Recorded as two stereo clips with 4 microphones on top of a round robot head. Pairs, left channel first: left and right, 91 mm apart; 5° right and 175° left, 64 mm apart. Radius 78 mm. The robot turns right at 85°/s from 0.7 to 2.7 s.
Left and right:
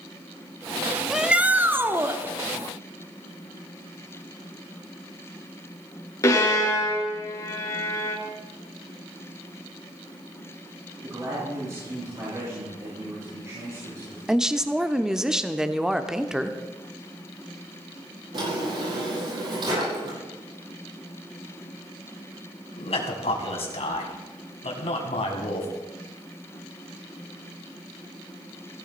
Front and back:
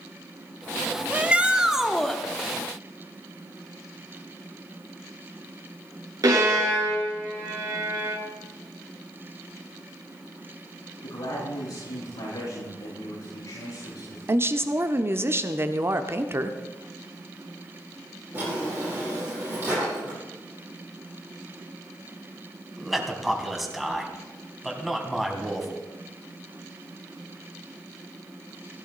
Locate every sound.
1.1 s a shout: 170° right, 1.3 m; by 2.2 s 75° right, 1.3 m
6.2 s a violin: 145° left, 3.5 m
11.0 s a man speaking: 30° right, 7 m
14.3 s a woman speaking: 170° right, 1.0 m
18.3 s a drawer: 125° right, 7.5 m
22.8 s a man speaking: 85° left, 3.5 m